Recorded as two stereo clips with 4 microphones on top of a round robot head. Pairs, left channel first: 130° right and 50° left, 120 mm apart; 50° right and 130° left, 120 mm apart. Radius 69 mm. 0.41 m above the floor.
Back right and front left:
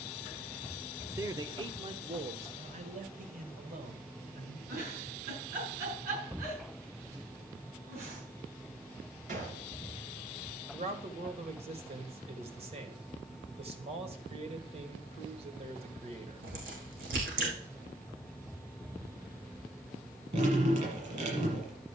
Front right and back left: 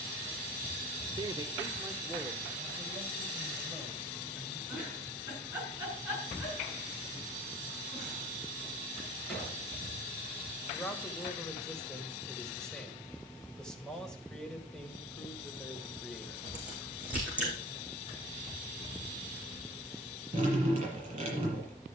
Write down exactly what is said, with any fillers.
There's an eight-month war. Throughout the world of existence, it is the same. The smallest created thing proves that there is a creator.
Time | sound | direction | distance
1.2 | a man speaking | 105° left | 0.8 m
4.7 | a giggle | 65° left | 6 m
9.3 | a gunshot | 35° left | 4.5 m
10.7 | a man speaking | 30° left | 2 m
16.4 | a crack | 50° left | 4.5 m
20.3 | dripping | 80° left | 6.5 m